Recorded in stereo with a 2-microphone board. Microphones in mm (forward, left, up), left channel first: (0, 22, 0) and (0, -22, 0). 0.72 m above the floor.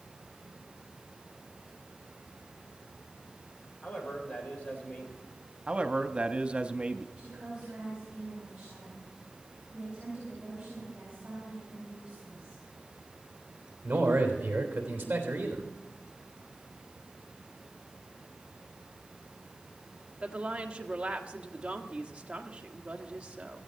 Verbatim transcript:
However, that is as may However, that is as may be. Because your eyes came with the shine, the attentive devotion of thy son and useless. Nor, it appeared, could the inspector either. That the lion should relapse into the donkey is astonishing, but it is so.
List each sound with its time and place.
3.8 s a man speaking: 40° left (ahead or behind), 2.5 m
5.7 s a man speaking: 25° right (ahead or behind), 0.7 m
7.2 s a woman speaking: 20° right (ahead or behind), 5.5 m
13.8 s a man speaking: 45° right (ahead or behind), 3.5 m
20.2 s a woman speaking: 25° right (ahead or behind), 1.5 m